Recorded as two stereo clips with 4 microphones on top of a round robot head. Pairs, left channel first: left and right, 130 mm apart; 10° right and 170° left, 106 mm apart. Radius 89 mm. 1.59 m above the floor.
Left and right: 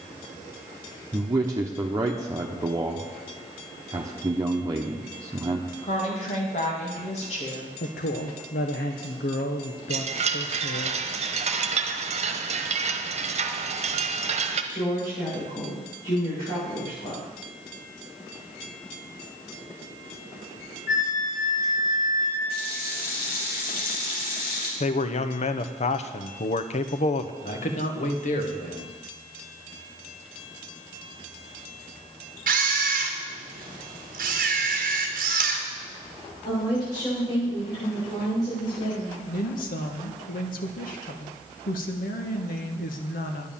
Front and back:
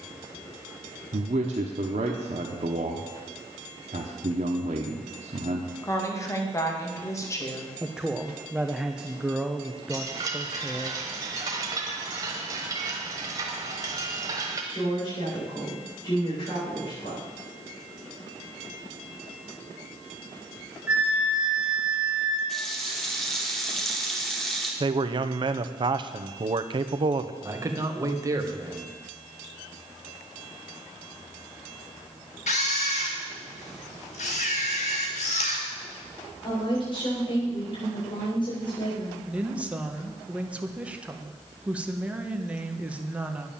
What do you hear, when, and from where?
1.1 s a man speaking: 155° right, 1.0 m
5.8 s a woman speaking: 50° left, 2.5 m
7.8 s a man speaking: 85° left, 1.0 m
9.9 s a chime: 125° right, 1.1 m
14.7 s a woman speaking: 35° left, 8 m
20.9 s a flute: 95° left, 3.5 m
22.5 s a running tap: 75° left, 2.5 m
24.8 s a man speaking: 125° left, 0.9 m
27.4 s a man speaking: 110° left, 2.0 m
32.5 s a camera shutter: 55° right, 1.4 m
36.4 s a woman speaking: 25° left, 7.5 m
39.3 s a woman speaking: 90° left, 1.5 m